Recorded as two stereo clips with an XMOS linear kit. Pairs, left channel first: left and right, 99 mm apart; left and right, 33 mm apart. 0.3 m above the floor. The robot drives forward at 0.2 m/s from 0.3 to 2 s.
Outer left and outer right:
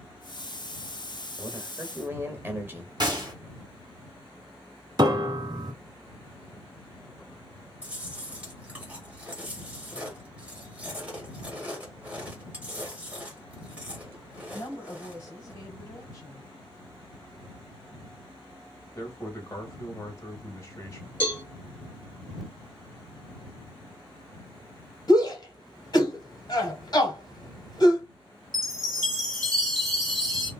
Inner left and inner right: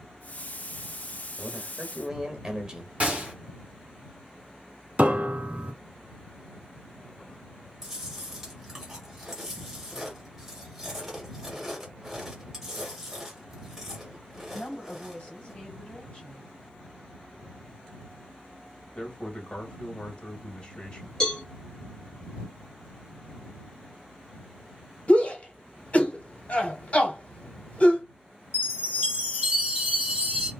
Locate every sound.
1.4 s a man speaking: 20° right (ahead or behind), 0.9 m
3.0 s a gunshot: 45° right (ahead or behind), 1.2 m
5.0 s a piano: 45° right (ahead or behind), 0.6 m
7.8 s chewing: 10° right (ahead or behind), 1.5 m
14.5 s a woman speaking: 35° left (ahead or behind), 1.6 m
18.9 s a man speaking: 30° left (ahead or behind), 1.0 m
21.2 s a cowbell: 15° left (ahead or behind), 1.7 m
25.1 s a shout: 40° left (ahead or behind), 1.4 m
28.5 s a chime: 40° right (ahead or behind), 1.6 m